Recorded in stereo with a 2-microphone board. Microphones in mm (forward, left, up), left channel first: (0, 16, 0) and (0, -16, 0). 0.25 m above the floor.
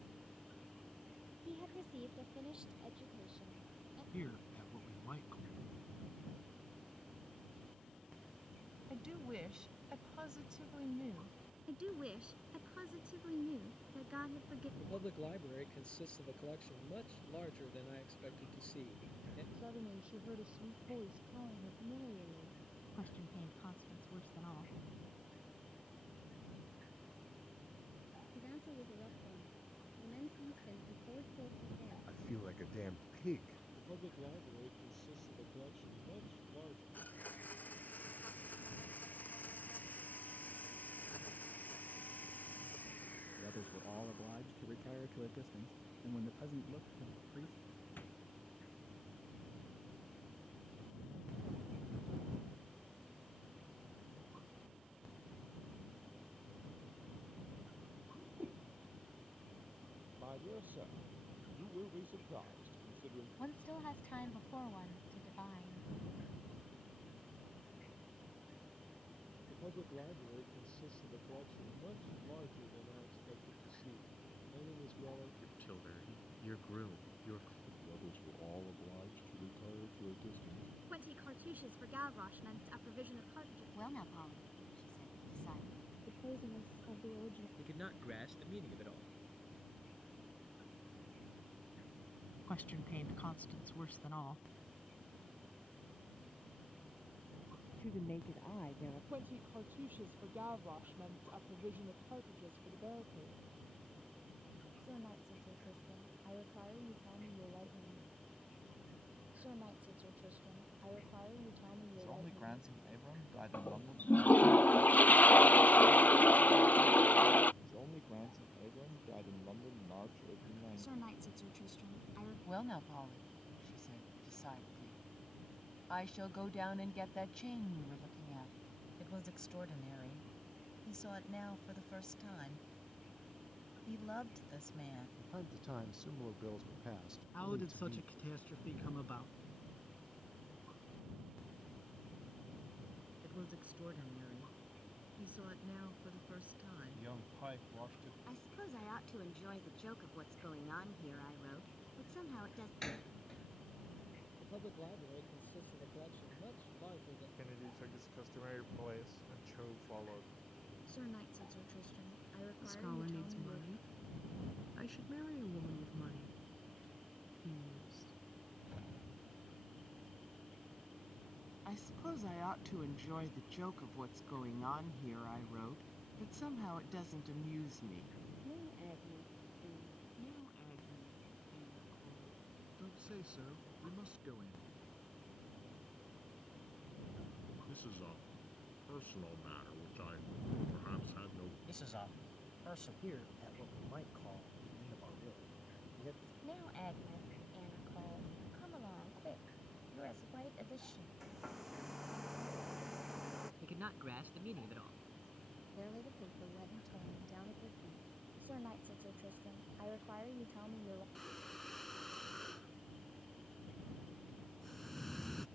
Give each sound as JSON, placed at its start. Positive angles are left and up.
{"t": 1.4, "sound": "a woman speaking", "side_deg": -30}
{"t": 4.1, "sound": "a man speaking", "side_deg": 50}
{"t": 8.9, "sound": "a woman speaking", "side_deg": -25}
{"t": 11.7, "sound": "a woman speaking", "side_deg": -35}
{"t": 14.8, "sound": "a man speaking", "side_deg": 35}
{"t": 19.5, "sound": "a woman speaking", "side_deg": -40}
{"t": 22.9, "sound": "a woman speaking", "side_deg": 60}
{"t": 28.4, "sound": "a woman speaking", "side_deg": 40}
{"t": 32.1, "sound": "a man speaking", "side_deg": 25}
{"t": 33.8, "sound": "a man speaking", "side_deg": 5}
{"t": 36.9, "sound": "a blender", "side_deg": 60}
{"t": 43.4, "sound": "a man speaking", "side_deg": -10}
{"t": 48.0, "sound": "a squeak", "side_deg": 75}
{"t": 58.1, "sound": "a whoosh", "side_deg": -70}
{"t": 60.2, "sound": "a man speaking", "side_deg": -65}
{"t": 63.4, "sound": "a woman speaking", "side_deg": 50}
{"t": 69.5, "sound": "a man speaking", "side_deg": 30}
{"t": 75.4, "sound": "a man speaking", "side_deg": 60}
{"t": 77.8, "sound": "a man speaking", "side_deg": 70}
{"t": 80.9, "sound": "a woman speaking", "side_deg": -65}
{"t": 83.8, "sound": "a woman speaking", "side_deg": 35}
{"t": 86.0, "sound": "a woman speaking", "side_deg": 50}
{"t": 87.6, "sound": "a man speaking", "side_deg": -10}
{"t": 92.5, "sound": "a woman speaking", "side_deg": 55}
{"t": 97.8, "sound": "a woman speaking", "side_deg": 55}
{"t": 99.1, "sound": "a woman speaking", "side_deg": -70}
{"t": 104.8, "sound": "a woman speaking", "side_deg": -20}
{"t": 109.3, "sound": "a woman speaking", "side_deg": -50}
{"t": 112.0, "sound": "a man speaking", "side_deg": -25}
{"t": 113.5, "sound": "a toilet flushing", "side_deg": 65}
{"t": 117.6, "sound": "a man speaking", "side_deg": 5}
{"t": 120.8, "sound": "a woman speaking", "side_deg": 5}
{"t": 122.5, "sound": "a woman speaking", "side_deg": 20}
{"t": 129.0, "sound": "a woman speaking", "side_deg": 20}
{"t": 135.2, "sound": "a man speaking", "side_deg": -20}
{"t": 137.3, "sound": "a man speaking", "side_deg": 50}
{"t": 143.2, "sound": "a woman speaking", "side_deg": -50}
{"t": 146.9, "sound": "a man speaking", "side_deg": -40}
{"t": 148.3, "sound": "a woman speaking", "side_deg": 20}
{"t": 152.8, "sound": "a door slam", "side_deg": 15}
{"t": 154.4, "sound": "a man speaking", "side_deg": 60}
{"t": 157.4, "sound": "a man speaking", "side_deg": -5}
{"t": 160.9, "sound": "a woman speaking", "side_deg": 35}
{"t": 162.6, "sound": "a woman speaking", "side_deg": 0}
{"t": 168.6, "sound": "a whoosh", "side_deg": -35}
{"t": 171.7, "sound": "a woman speaking", "side_deg": -5}
{"t": 178.4, "sound": "a woman speaking", "side_deg": -45}
{"t": 180.2, "sound": "a woman speaking", "side_deg": 40}
{"t": 182.8, "sound": "a man speaking", "side_deg": -40}
{"t": 187.7, "sound": "a man speaking", "side_deg": 60}
{"t": 191.7, "sound": "a man speaking", "side_deg": 25}
{"t": 193.0, "sound": "a man speaking", "side_deg": 20}
{"t": 196.4, "sound": "a woman speaking", "side_deg": 15}
{"t": 201.2, "sound": "a hair dryer", "side_deg": -15}
{"t": 203.6, "sound": "a man speaking", "side_deg": -65}
{"t": 205.7, "sound": "a woman speaking", "side_deg": 5}
{"t": 208.4, "sound": "a woman speaking", "side_deg": -65}
{"t": 211.2, "sound": "breathing", "side_deg": 5}